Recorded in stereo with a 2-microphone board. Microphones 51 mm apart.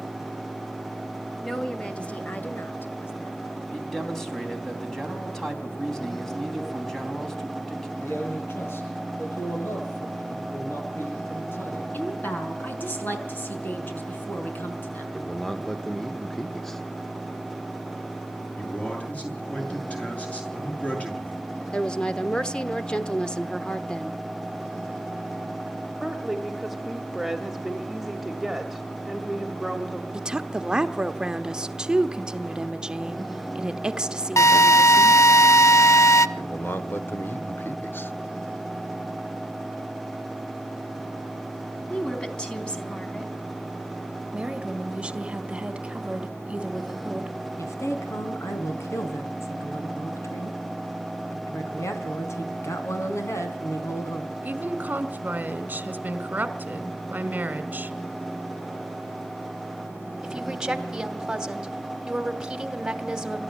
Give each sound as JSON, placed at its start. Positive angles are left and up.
{"t": 1.4, "sound": "a woman speaking", "side_deg": 10, "distance_m": 2.0}
{"t": 3.7, "sound": "a man speaking", "side_deg": 10, "distance_m": 4.0}
{"t": 8.0, "sound": "a man speaking", "side_deg": 50, "distance_m": 10.0}
{"t": 11.9, "sound": "a woman speaking", "side_deg": 40, "distance_m": 5.5}
{"t": 15.1, "sound": "a man speaking", "side_deg": 5, "distance_m": 0.8}
{"t": 18.6, "sound": "a man speaking", "side_deg": 25, "distance_m": 7.5}
{"t": 21.7, "sound": "a woman speaking", "side_deg": 15, "distance_m": 1.0}
{"t": 26.0, "sound": "a woman speaking", "side_deg": -5, "distance_m": 1.7}
{"t": 30.1, "sound": "a woman speaking", "side_deg": -20, "distance_m": 1.2}
{"t": 34.4, "sound": "a drill", "side_deg": 80, "distance_m": 0.7}
{"t": 36.4, "sound": "a man speaking", "side_deg": 45, "distance_m": 1.1}
{"t": 41.9, "sound": "a woman speaking", "side_deg": 15, "distance_m": 4.0}
{"t": 44.3, "sound": "a woman speaking", "side_deg": -25, "distance_m": 1.8}
{"t": 47.6, "sound": "a woman speaking", "side_deg": 80, "distance_m": 3.0}
{"t": 54.4, "sound": "a woman speaking", "side_deg": -40, "distance_m": 2.0}
{"t": 60.2, "sound": "a woman speaking", "side_deg": -15, "distance_m": 2.5}